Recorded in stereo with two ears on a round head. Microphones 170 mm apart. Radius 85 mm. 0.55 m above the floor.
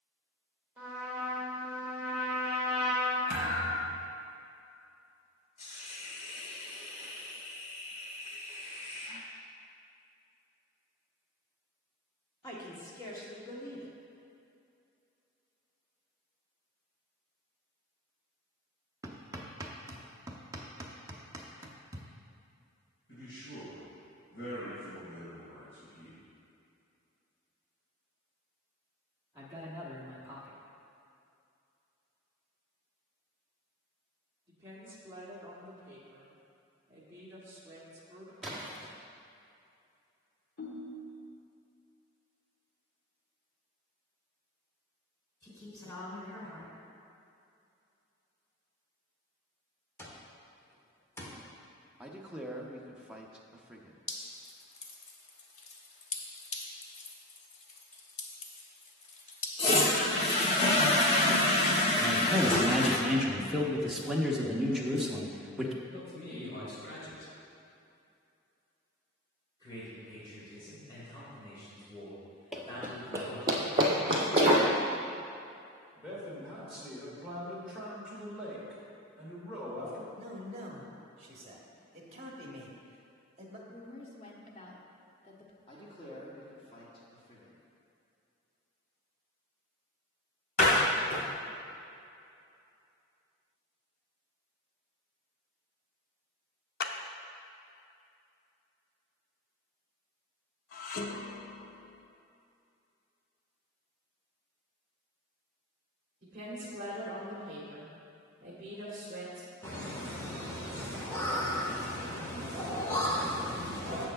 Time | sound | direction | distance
0.8 | a trumpet | 10° right (ahead or behind) | 1.9 m
3.3 | a thud | 50° left (ahead or behind) | 2 m
5.6 | a hiss | 35° left (ahead or behind) | 1.3 m
12.4 | a woman speaking | 20° left (ahead or behind) | 1.4 m
19.0 | hammering | 20° right (ahead or behind) | 0.7 m
23.1 | a man speaking | 60° left (ahead or behind) | 3 m
29.4 | a man speaking | 10° right (ahead or behind) | 1.1 m
34.5 | a woman speaking | 15° right (ahead or behind) | 1.4 m
38.4 | a splash | centre (ahead or behind) | 1.2 m
40.6 | a ringtone | 50° left (ahead or behind) | 1.0 m
45.4 | a woman speaking | 20° left (ahead or behind) | 2 m
50.0 | an alarm clock | 15° left (ahead or behind) | 1.0 m
52.0 | a man speaking | 5° right (ahead or behind) | 0.6 m
54.1 | dripping | 40° left (ahead or behind) | 1.0 m
59.6 | a toilet flushing | 35° left (ahead or behind) | 1.0 m
62.0 | a man speaking | 5° right (ahead or behind) | 0.8 m
65.8 | a man speaking | 55° left (ahead or behind) | 2 m
69.6 | a man speaking | 25° left (ahead or behind) | 2.5 m
72.5 | running footsteps | centre (ahead or behind) | 0.8 m
76.0 | a man speaking | 5° right (ahead or behind) | 2 m
80.2 | a man speaking | 35° right (ahead or behind) | 1.2 m
83.7 | a woman speaking | 35° left (ahead or behind) | 1.2 m
85.7 | a man speaking | 30° left (ahead or behind) | 1.4 m
90.6 | a door slam | 40° left (ahead or behind) | 2.5 m
96.8 | a clap | 55° left (ahead or behind) | 0.7 m
100.7 | dishes clattering | 50° left (ahead or behind) | 0.6 m
106.2 | a woman speaking | 40° right (ahead or behind) | 1.3 m
109.6 | laughter | 15° left (ahead or behind) | 1.7 m